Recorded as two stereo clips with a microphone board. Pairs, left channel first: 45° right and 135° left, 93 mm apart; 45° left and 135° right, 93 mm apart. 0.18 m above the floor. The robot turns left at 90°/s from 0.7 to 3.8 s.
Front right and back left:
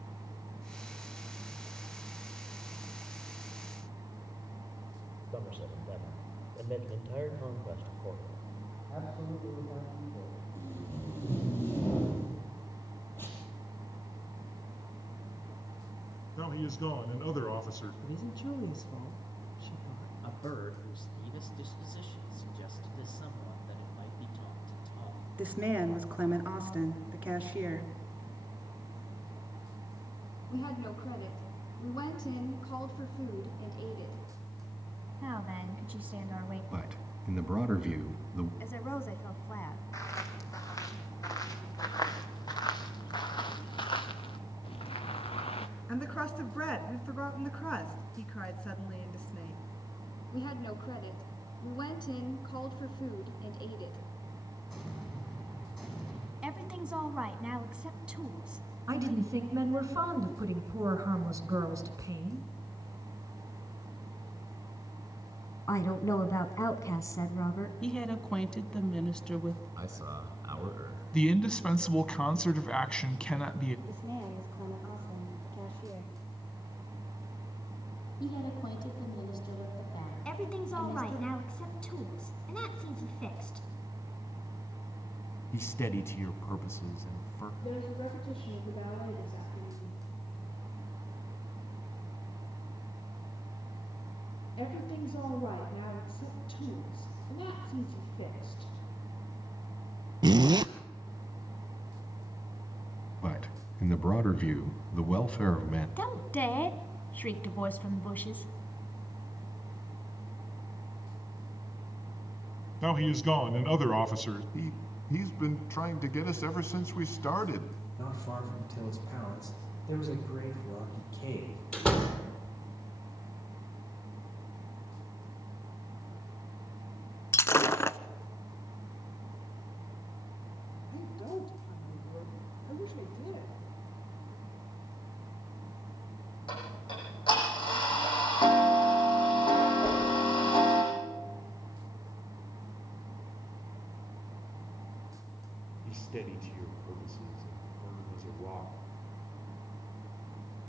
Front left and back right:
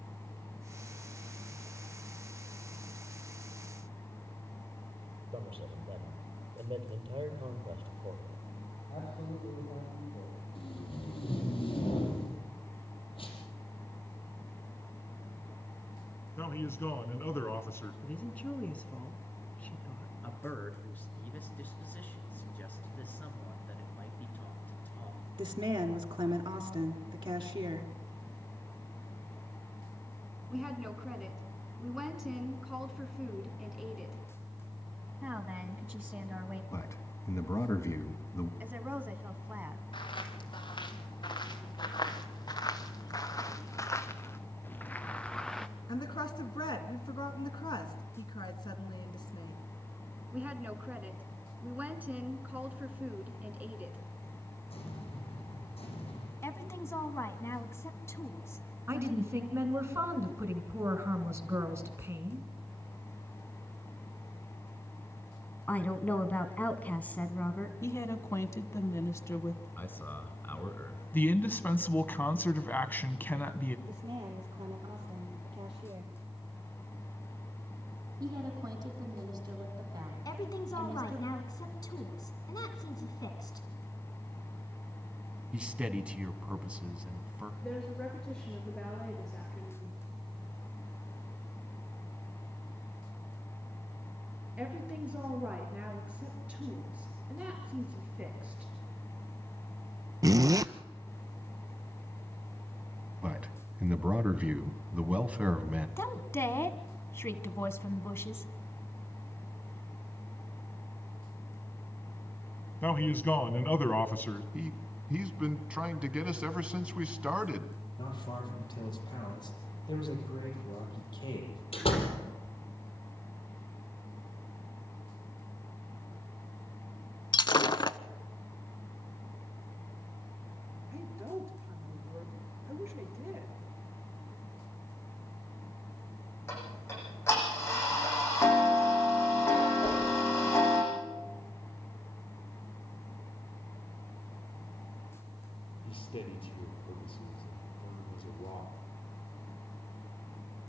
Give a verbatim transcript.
Somerset and Brennan, and led an entire conquest of Cornwall. Absolutely without equal. Now he is gone, and other officers. It isn't Julia's fault. She died. A bird whose latest disposition suggested to someone that it might be taught to talk. This man was Clement Austin, the cashier. We had no credit. We went in, called for food, and ate it. How then could she stand our weight? But in the broader view, the as I rose, I fell flat. And the crust of bread, we've forgotten the crust, he cried suddenly in dismay. We had no credit. We went in, called for food, and ate it. Everything's all right now except tools. I didn't think men were fond of putting poor, harmless girls to pain. I don't know about outcasts, said Robert. He had acquainted the minister with I saw our earth. The indispensable concert of action cannot be. This man was Clement Austin, cashier. He had acquainted the minister with the fact. Everything's all right now except tools, and that's easy fixed. Be steady to your purposes and firm. There's a repetition of the ballet this afternoon. Everything's all right now except tools, and that's easy fixed. But, in the broader view, the welfare of men... Don't, Dad! Shrieked a voice from the bushes. Now he is gone, and other officers... He, he's been trying to get us ever since we started. Not far from Attila's palace, there was a great rocky cave. Steady to your purposes, and firm as a rock.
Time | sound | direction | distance
5.3 | a man speaking | 150° right | 4 m
8.9 | a man speaking | 35° left | 7.5 m
10.6 | tape being pulled | 25° left | 6.5 m
16.4 | a man speaking | 10° right | 1.7 m
18.0 | a woman speaking | 25° right | 1.6 m
20.2 | a man speaking | 25° right | 3 m
25.4 | a woman speaking | 155° right | 2.5 m
30.5 | a woman speaking | 50° right | 2 m
35.2 | a woman speaking | 175° right | 1.5 m
36.7 | a man speaking | 60° left | 1.4 m
38.6 | a woman speaking | 80° right | 1.3 m
39.9 | footsteps | 15° left | 4 m
45.9 | a woman speaking | 30° left | 2.5 m
50.3 | a woman speaking | 65° right | 2 m
54.7 | an explosion | 40° left | 6.5 m
56.4 | a woman speaking | 65° left | 1.5 m
58.9 | a woman speaking | 175° left | 2 m
65.7 | a woman speaking | 20° right | 1.3 m
67.8 | a woman speaking | 30° left | 1.1 m
69.8 | a man speaking | 100° left | 1.7 m
71.1 | a man speaking | 20° left | 1.0 m
73.9 | a woman speaking | 95° right | 4.5 m
78.2 | a woman speaking | 85° right | 8 m
80.2 | a woman speaking | 30° left | 1.8 m
85.5 | a man speaking | 70° right | 1.3 m
87.6 | a woman speaking | 40° right | 3.5 m
94.6 | a woman speaking | 60° right | 3.5 m
100.2 | a zipper | 175° left | 0.6 m
103.2 | a man speaking | 95° right | 1.1 m
106.0 | a woman speaking | 10° left | 1.2 m
112.8 | a man speaking | 45° left | 1.0 m
114.5 | a man speaking | 70° right | 1.5 m
118.0 | a man speaking | 5° left | 7 m
121.7 | a door slam | 35° left | 4.5 m
127.3 | breaking glass | 15° left | 0.5 m
130.9 | a woman speaking | 75° right | 3.5 m
136.5 | ticking | 20° right | 9.5 m
139.8 | a whoosh | 5° left | 8.5 m
145.8 | a man speaking | 35° left | 4 m